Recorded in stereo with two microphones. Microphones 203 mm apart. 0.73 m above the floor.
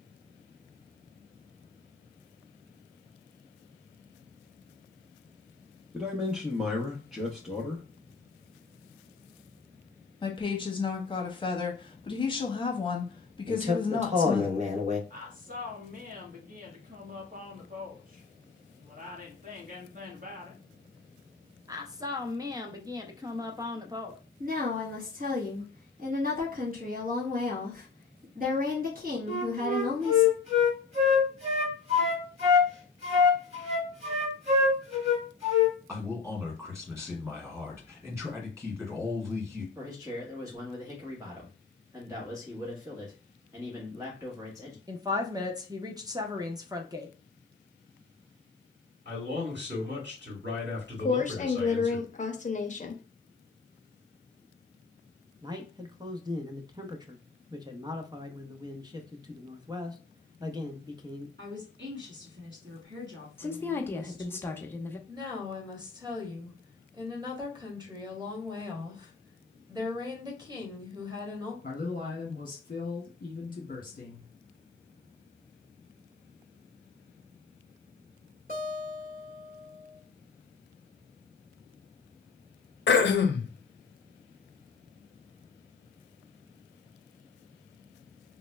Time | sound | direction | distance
5.9 | a man speaking | centre (ahead or behind) | 0.6 m
10.2 | a woman speaking | 25° left (ahead or behind) | 0.9 m
13.5 | a man speaking | 35° right (ahead or behind) | 0.8 m
15.1 | a woman speaking | 45° right (ahead or behind) | 1.2 m
21.7 | a woman speaking | 20° right (ahead or behind) | 0.5 m
24.4 | a woman speaking | 45° right (ahead or behind) | 1.5 m
29.3 | a flute | 30° right (ahead or behind) | 1.4 m
35.9 | a man speaking | 15° right (ahead or behind) | 1.5 m
39.8 | a man speaking | 15° right (ahead or behind) | 1.1 m
44.9 | a woman speaking | 20° right (ahead or behind) | 0.6 m
49.0 | a man speaking | 55° right (ahead or behind) | 2.5 m
51.0 | a woman speaking | 35° left (ahead or behind) | 0.7 m
55.4 | a man speaking | 20° right (ahead or behind) | 0.6 m
61.4 | a woman speaking | 60° right (ahead or behind) | 1.9 m
63.4 | a woman speaking | 10° left (ahead or behind) | 0.7 m
65.1 | a woman speaking | 20° right (ahead or behind) | 1.1 m
71.6 | a man speaking | 40° left (ahead or behind) | 1.4 m
78.5 | a guitar | 45° right (ahead or behind) | 1.4 m
82.9 | throat clearing | 60° left (ahead or behind) | 0.6 m